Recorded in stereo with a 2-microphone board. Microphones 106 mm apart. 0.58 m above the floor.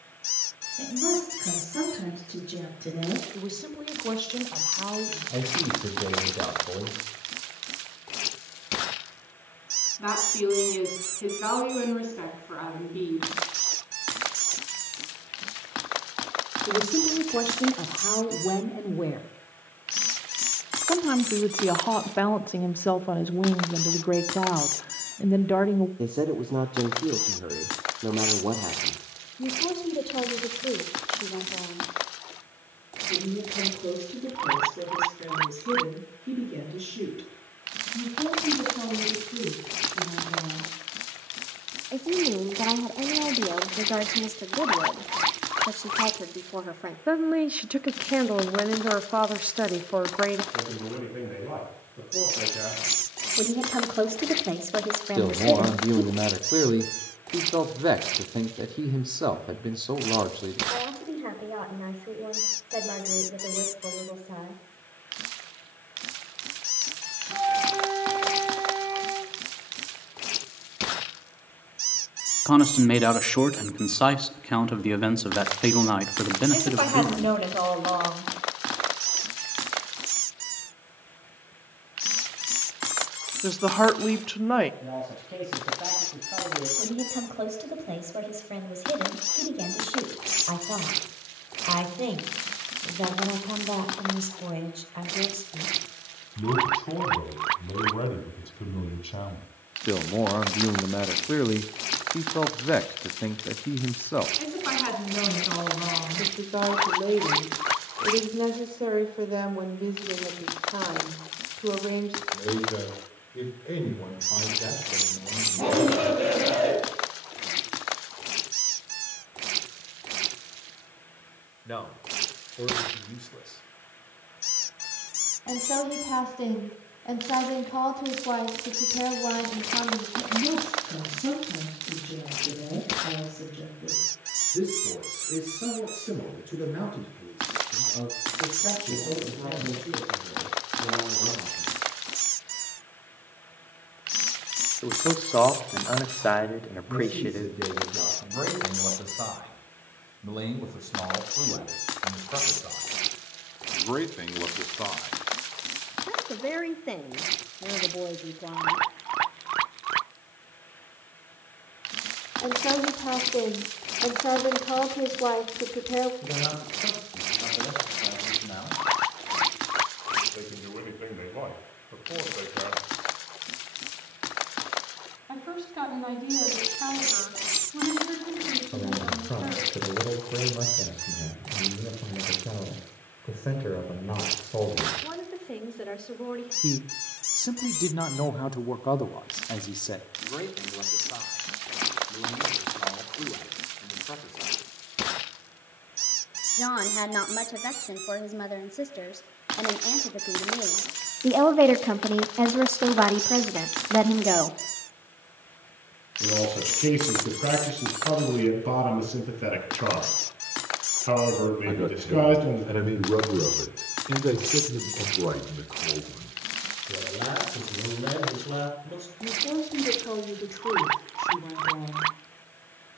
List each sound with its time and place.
0.8 s a woman speaking: 30° right (ahead or behind), 9.5 m; by 3.2 s 15° right (ahead or behind), 7 m
3.3 s a woman speaking: 40° right (ahead or behind), 2.5 m
5.3 s a man speaking: 40° right (ahead or behind), 2.5 m
10.0 s a woman speaking: 15° left (ahead or behind), 5.5 m
16.7 s a woman speaking: 30° left (ahead or behind), 1.2 m
20.9 s a woman speaking: 20° left (ahead or behind), 0.8 m
26.0 s a man speaking: 45° right (ahead or behind), 0.9 m
29.4 s a woman speaking: 60° left (ahead or behind), 1.6 m
33.1 s a woman speaking: 70° right (ahead or behind), 7.5 m
37.9 s a woman speaking: centre (ahead or behind), 5.5 m
41.9 s a woman speaking: 25° right (ahead or behind), 0.9 m
47.1 s a woman speaking: 10° right (ahead or behind), 0.6 m
50.5 s a man speaking: 30° right (ahead or behind), 7 m
53.4 s a woman speaking: 20° right (ahead or behind), 1.3 m
55.1 s a man speaking: 45° right (ahead or behind), 1.2 m
60.7 s a woman speaking: 55° right (ahead or behind), 2 m
67.3 s a flute: 40° right (ahead or behind), 1.2 m
72.5 s a man speaking: 10° left (ahead or behind), 0.8 m
76.5 s a woman speaking: 70° right (ahead or behind), 2 m
83.4 s a woman speaking: centre (ahead or behind), 0.7 m
84.8 s a man speaking: 35° right (ahead or behind), 3 m
86.8 s a woman speaking: 75° right (ahead or behind), 3 m
90.5 s a woman speaking: 65° right (ahead or behind), 2 m
96.4 s a man speaking: 65° left (ahead or behind), 1.9 m
99.8 s a man speaking: 20° left (ahead or behind), 0.6 m
104.4 s a woman speaking: 5° left (ahead or behind), 5.5 m
106.2 s a woman speaking: 50° right (ahead or behind), 1.8 m
112.3 s a man speaking: 35° left (ahead or behind), 2.5 m
115.6 s a shout: 25° right (ahead or behind), 9 m
121.7 s a man speaking: 5° left (ahead or behind), 2 m
125.5 s a woman speaking: 40° left (ahead or behind), 4 m
130.2 s a woman speaking: 75° right (ahead or behind), 6.5 m
134.5 s a man speaking: 15° right (ahead or behind), 7 m
138.9 s a man speaking: 60° right (ahead or behind), 5.5 m
144.8 s a man speaking: 15° left (ahead or behind), 1.1 m
146.9 s a man speaking: 25° right (ahead or behind), 5 m
148.2 s a man speaking: 30° right (ahead or behind), 3 m
153.7 s a man speaking: 15° left (ahead or behind), 1.0 m
156.1 s a woman speaking: 10° left (ahead or behind), 0.9 m
162.4 s a woman speaking: 30° left (ahead or behind), 1.4 m
166.2 s a man speaking: 35° left (ahead or behind), 3.5 m
170.3 s a man speaking: 65° right (ahead or behind), 3 m
175.3 s a woman speaking: 40° right (ahead or behind), 4 m
178.7 s a man speaking: 15° left (ahead or behind), 2 m
185.0 s a woman speaking: 10° left (ahead or behind), 1.9 m
186.6 s a man speaking: 40° left (ahead or behind), 0.9 m
190.2 s a man speaking: 30° left (ahead or behind), 1.6 m
196.6 s a woman speaking: 30° left (ahead or behind), 1.1 m
201.2 s a woman speaking: 20° right (ahead or behind), 0.8 m
206.2 s a man speaking: 75° right (ahead or behind), 5.5 m
211.7 s a man speaking: 45° right (ahead or behind), 1.7 m
216.9 s a man speaking: 75° right (ahead or behind), 7.5 m
219.2 s a woman speaking: 25° left (ahead or behind), 1.5 m